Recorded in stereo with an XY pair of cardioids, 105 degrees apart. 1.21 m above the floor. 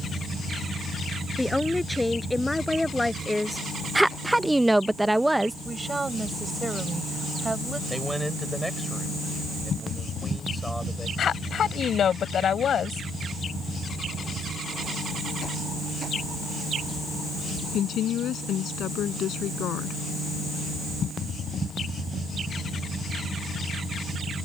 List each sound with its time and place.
1.4 s a woman speaking: 10° left
4.0 s a woman speaking: 10° right
5.7 s a woman speaking: 20° right
7.9 s a man speaking: straight ahead
11.2 s a woman speaking: 50° left
17.7 s a woman speaking: 70° left